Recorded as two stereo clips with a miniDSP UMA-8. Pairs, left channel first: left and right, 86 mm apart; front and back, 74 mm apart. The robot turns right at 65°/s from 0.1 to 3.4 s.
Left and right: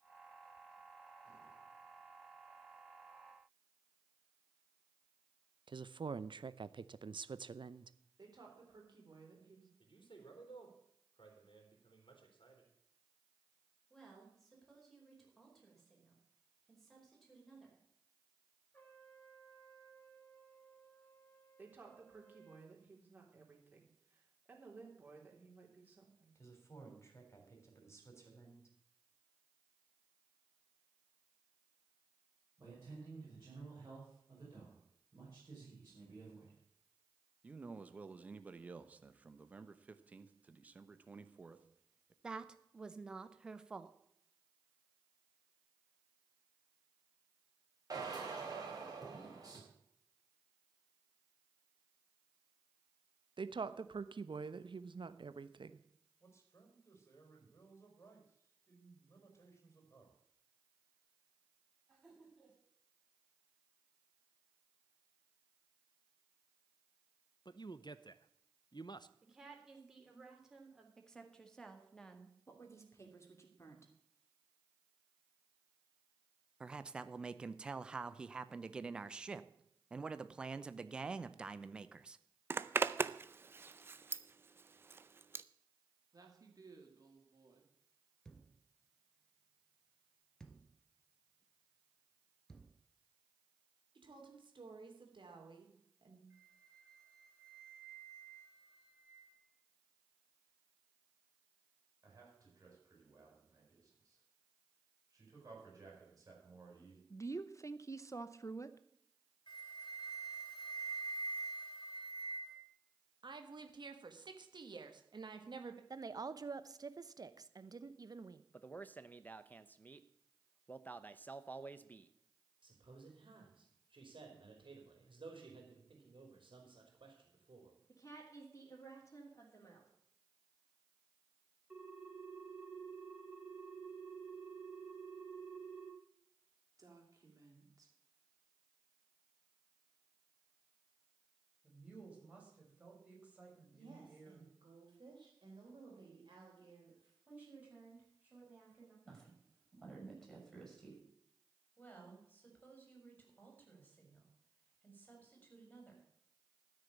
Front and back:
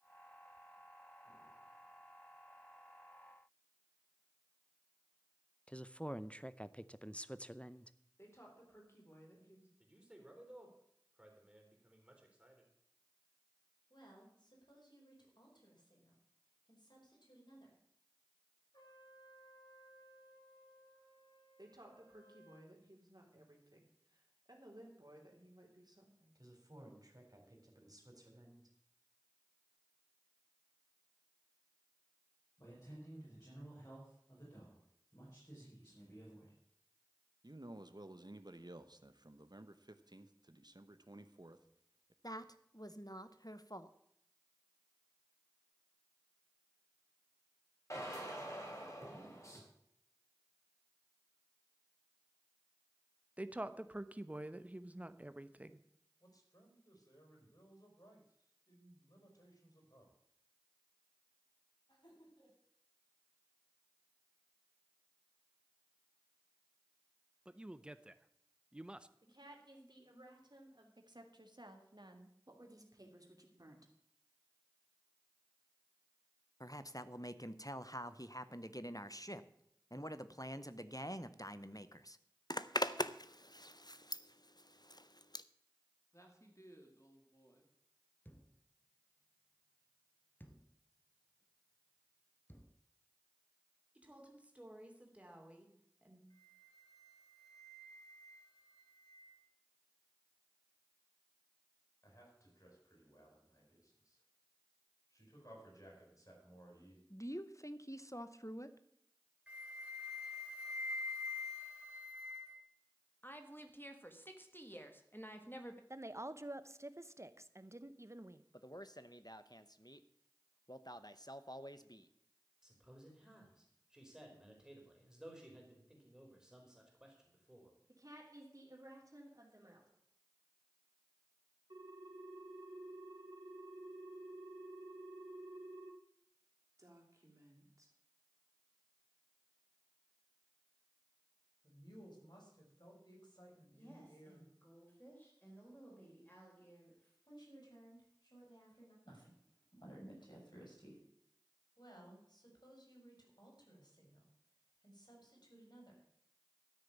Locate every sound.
5.7 s a woman speaking: 75° right, 0.6 m
8.2 s a woman speaking: 50° right, 4 m
9.8 s a man speaking: 105° left, 3.5 m
13.9 s a woman speaking: straight ahead, 5 m
18.7 s a trumpet: 15° left, 5 m
21.6 s a woman speaking: 160° right, 3.5 m
26.4 s a woman speaking: 145° left, 3.5 m
32.6 s a man speaking: 35° right, 5.5 m
37.4 s a man speaking: 165° right, 0.9 m
42.2 s a woman speaking: 10° right, 0.8 m
47.9 s a drill: 45° right, 4 m
53.4 s a woman speaking: 110° right, 0.8 m
56.2 s a man speaking: 30° left, 3.5 m
61.9 s laughter: 5° right, 7.5 m
67.5 s a man speaking: 105° left, 0.7 m
69.2 s a woman speaking: 175° right, 3 m
71.0 s a woman speaking: 170° left, 1.9 m
72.5 s a woman speaking: 145° left, 2.5 m
76.6 s a man speaking: 15° right, 0.7 m
82.5 s a zipper: 30° right, 0.5 m
86.1 s a woman speaking: 50° right, 2.5 m
88.2 s a thud: 15° left, 1.1 m
94.0 s a woman speaking: 110° right, 2.5 m
96.3 s a flute: 30° right, 5 m
102.0 s a man speaking: 40° right, 8 m
107.1 s a woman speaking: 40° left, 0.8 m
109.5 s a flute: 105° left, 3.5 m
113.2 s a woman speaking: 65° right, 1.4 m
115.9 s a woman speaking: 130° right, 0.8 m
118.5 s a man speaking: 20° left, 0.8 m
122.6 s a man speaking: 100° right, 3 m
127.9 s a woman speaking: 140° left, 3.5 m
131.7 s a ringtone: 165° right, 3.5 m
136.8 s a woman speaking: 140° right, 3.5 m
141.6 s a woman speaking: 15° right, 5 m
143.7 s a woman speaking: 65° right, 3.5 m
147.3 s a woman speaking: 20° right, 6.5 m
149.1 s a woman speaking: straight ahead, 7.5 m
151.8 s a woman speaking: 15° left, 5 m